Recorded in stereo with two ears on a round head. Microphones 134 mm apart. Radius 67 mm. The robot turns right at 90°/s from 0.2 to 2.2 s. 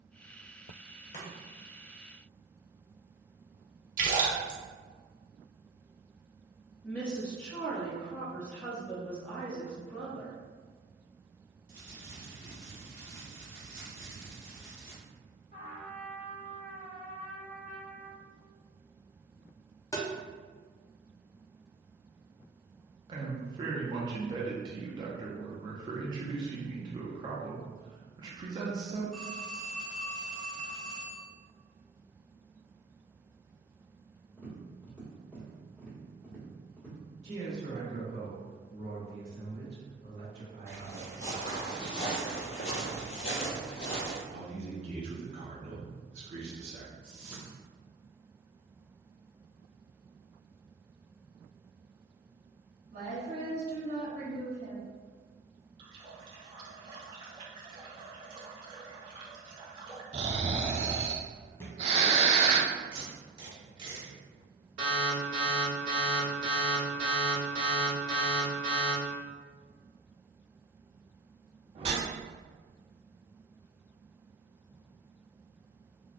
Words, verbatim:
Missus Charlie Cropper's husband was Isaac's brother. I am very much indebted to you, Doctor Lorimer, for introducing me to a problem which presents some... Cheers for our good hope, roared the assemblage, electrified by Please engage with the Cardinal, Screech the second. My friends, do not remove him.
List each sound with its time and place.
1.1 s chopping: 50° left (ahead or behind), 0.9 m; by 1.3 s 40° left (ahead or behind), 0.9 m
4.0 s a splash: 55° right (ahead or behind), 1.0 m
6.8 s a woman speaking: 10° left (ahead or behind), 0.7 m
11.7 s crumpling: 10° right (ahead or behind), 1.4 m
15.5 s a trumpet: 55° left (ahead or behind), 1.2 m
19.9 s tapping: 20° left (ahead or behind), 0.6 m
23.1 s a man speaking: 30° right (ahead or behind), 0.6 m
29.1 s a phone ringing: centre (ahead or behind), 1.0 m
34.4 s tapping: 5° left (ahead or behind), 1.9 m
37.2 s a man speaking: 60° right (ahead or behind), 1.5 m
40.7 s footsteps: 15° left (ahead or behind), 1.8 m; by 44.2 s 35° left (ahead or behind), 1.3 m
44.3 s a man speaking: 40° right (ahead or behind), 0.9 m
47.0 s a whoosh: 10° right (ahead or behind), 1.3 m
52.9 s a woman speaking: 50° right (ahead or behind), 1.4 m
55.8 s a running tap: 30° right (ahead or behind), 1.0 m
60.1 s snoring: 40° right (ahead or behind), 0.5 m
61.6 s a thud: 15° left (ahead or behind), 0.9 m
62.9 s tape being pulled: 35° right (ahead or behind), 1.3 m
64.8 s an alarm: 45° right (ahead or behind), 1.8 m
71.8 s a whoosh: 40° right (ahead or behind), 0.9 m